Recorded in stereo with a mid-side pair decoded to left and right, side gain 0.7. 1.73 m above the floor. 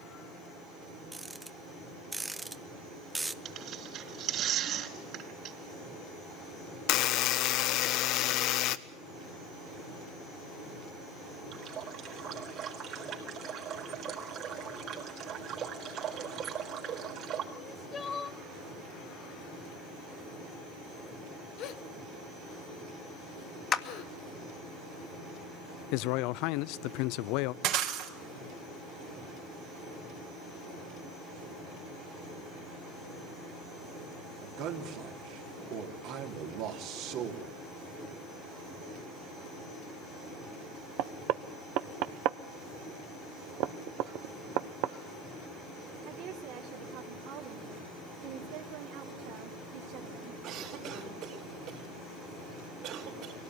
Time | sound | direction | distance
1.1 | a rattle | 10° right | 0.9 m
3.5 | tearing paper | 45° right | 5 m
6.9 | a buzzer | 60° left | 1.1 m
11.5 | a running tap | 50° right | 4 m
17.6 | crying | 30° left | 1.0 m
21.6 | a gasp | 60° left | 1.2 m
23.7 | a clap | 35° left | 1.8 m
25.9 | a man speaking | 65° left | 0.6 m
27.6 | breaking glass | 65° right | 3.5 m
34.4 | a man speaking | 65° right | 3.5 m
41.0 | knocking | 65° right | 0.9 m
46.0 | a woman speaking | 65° right | 3.5 m
50.4 | a cough | 55° right | 5 m